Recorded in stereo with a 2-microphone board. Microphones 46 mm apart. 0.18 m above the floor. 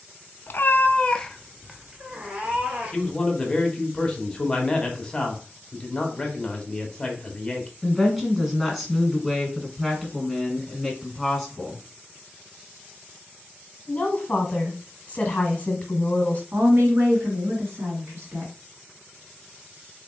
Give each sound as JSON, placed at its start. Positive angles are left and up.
{"t": 0.5, "sound": "a cat meowing", "side_deg": 55, "distance_m": 0.5}
{"t": 2.9, "sound": "a man speaking", "side_deg": 15, "distance_m": 1.0}
{"t": 7.8, "sound": "a woman speaking", "side_deg": -5, "distance_m": 1.7}
{"t": 13.9, "sound": "a woman speaking", "side_deg": 30, "distance_m": 1.5}
{"t": 16.5, "sound": "a woman speaking", "side_deg": -60, "distance_m": 1.9}